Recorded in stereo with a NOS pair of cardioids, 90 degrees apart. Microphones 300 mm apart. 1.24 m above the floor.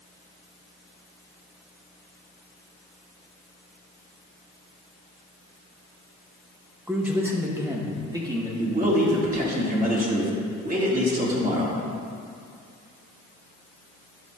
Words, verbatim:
Scrooge listened again, thinking that you will need the protection of your mother's roof. Wait at least till tomorrow.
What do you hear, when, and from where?
6.9 s a man speaking: 5° right, 1.4 m; by 8.5 s 10° right, 2.5 m
8.6 s a man speaking: 25° right, 3 m